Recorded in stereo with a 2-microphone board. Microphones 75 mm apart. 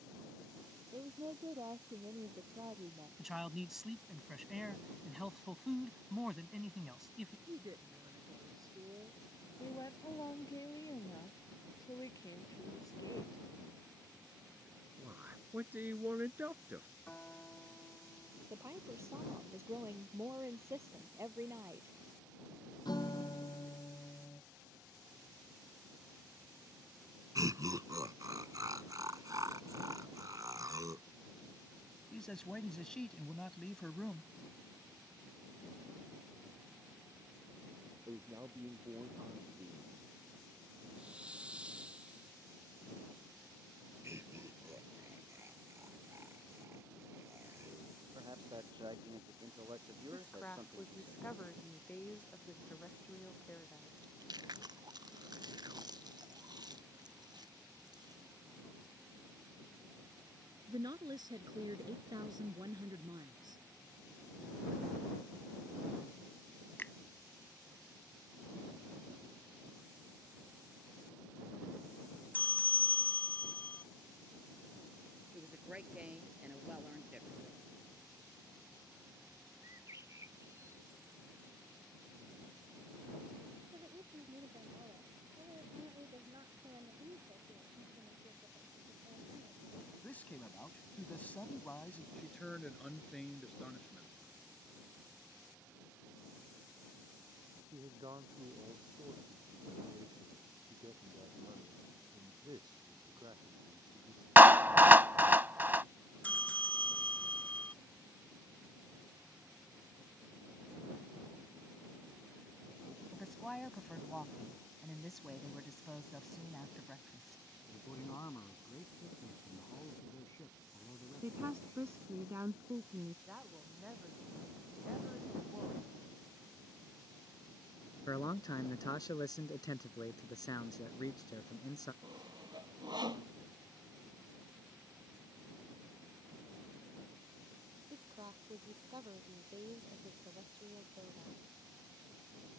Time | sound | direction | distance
0.9 | a woman speaking | 55° right (ahead or behind) | ?
3.2 | a man speaking | 5° right (ahead or behind) | ?
7.5 | a woman speaking | 60° right (ahead or behind) | ?
9.6 | a woman speaking | 55° left (ahead or behind) | ?
15.0 | a man speaking | 25° right (ahead or behind) | ?
17.1 | a guitar | 20° left (ahead or behind) | ?
18.5 | a woman speaking | 35° right (ahead or behind) | ?
22.9 | a guitar | 70° left (ahead or behind) | ?
27.4 | laughter | 50° right (ahead or behind) | ?
32.1 | a man speaking | 10° left (ahead or behind) | ?
38.1 | a man speaking | 40° right (ahead or behind) | ?
41.0 | a hiss | 15° right (ahead or behind) | ?
44.0 | laughter | 35° right (ahead or behind) | ?
48.1 | a man speaking | 75° right (ahead or behind) | ?
50.1 | a woman speaking | 25° left (ahead or behind) | ?
54.0 | chewing | 65° right (ahead or behind) | ?
60.7 | a woman speaking | 65° right (ahead or behind) | ?
66.8 | a finger snap | 25° left (ahead or behind) | ?
72.3 | a bell | 20° left (ahead or behind) | ?
75.3 | a woman speaking | 15° right (ahead or behind) | ?
79.6 | a bird | 40° right (ahead or behind) | ?
83.7 | a woman speaking | 80° right | ?
90.0 | a man speaking | 20° left (ahead or behind) | ?
92.2 | a man speaking | 5° left (ahead or behind) | ?
97.7 | a man speaking | 75° right (ahead or behind) | ?
104.4 | a clap | 25° right (ahead or behind) | ?
106.2 | a bell | 20° left (ahead or behind) | ?
113.1 | a woman speaking | 5° left (ahead or behind) | ?
117.7 | a man speaking | 45° left (ahead or behind) | ?
121.2 | a woman speaking | 35° right (ahead or behind) | ?
123.2 | a woman speaking | 15° right (ahead or behind) | ?
128.1 | a man speaking | 60° left (ahead or behind) | ?
132.0 | sawing | 70° right (ahead or behind) | ?
137.9 | a woman speaking | 80° right | ?